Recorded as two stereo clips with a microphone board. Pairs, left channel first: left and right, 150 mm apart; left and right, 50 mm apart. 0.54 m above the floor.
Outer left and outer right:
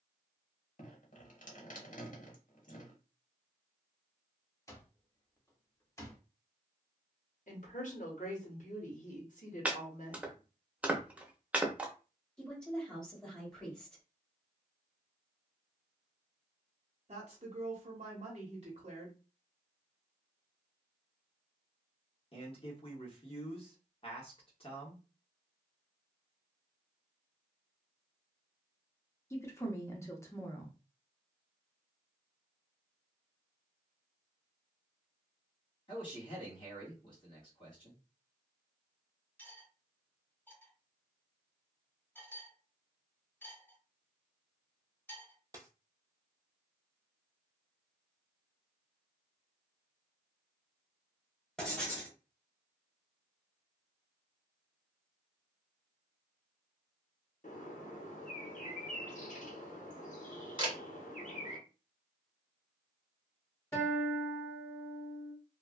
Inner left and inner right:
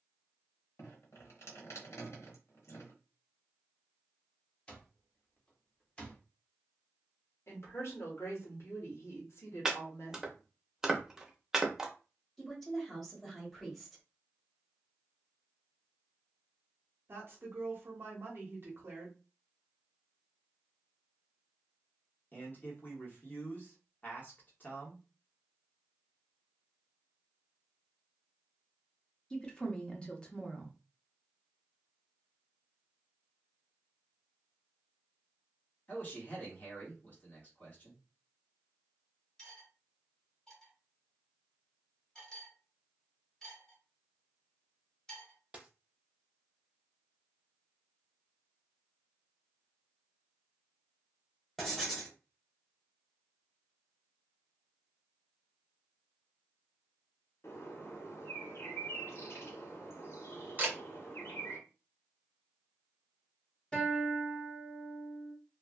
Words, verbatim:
In personal grace and beauty he exceeded all men. He went to the house of the high priest. "That's the girl for my money," he declared. "And if we refuse?" asked Tom. "Keep it for me until tomorrow." "How is she heading, Harry?" was the next question.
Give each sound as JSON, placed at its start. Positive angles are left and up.
{"t": 0.8, "sound": "dripping", "side_deg": 60, "distance_m": 0.9}
{"t": 4.7, "sound": "an alarm clock", "side_deg": 20, "distance_m": 0.9}
{"t": 7.5, "sound": "a woman speaking", "side_deg": 60, "distance_m": 1.2}
{"t": 9.7, "sound": "chopping", "side_deg": -10, "distance_m": 0.6}
{"t": 12.4, "sound": "a woman speaking", "side_deg": 5, "distance_m": 1.5}
{"t": 17.1, "sound": "a woman speaking", "side_deg": -45, "distance_m": 0.9}
{"t": 22.3, "sound": "a man speaking", "side_deg": 40, "distance_m": 1.0}
{"t": 29.3, "sound": "a woman speaking", "side_deg": 20, "distance_m": 0.8}
{"t": 35.9, "sound": "a man speaking", "side_deg": 35, "distance_m": 1.6}
{"t": 39.4, "sound": "cutlery clinking", "side_deg": 15, "distance_m": 1.0}
{"t": 45.5, "sound": "a dropped coin", "side_deg": -20, "distance_m": 0.7}
{"t": 51.6, "sound": "writing", "side_deg": 5, "distance_m": 1.1}
{"t": 57.4, "sound": "a bird", "side_deg": 60, "distance_m": 0.7}
{"t": 60.6, "sound": "a camera shutter", "side_deg": -30, "distance_m": 1.5}
{"t": 63.7, "sound": "a guitar", "side_deg": 15, "distance_m": 1.7}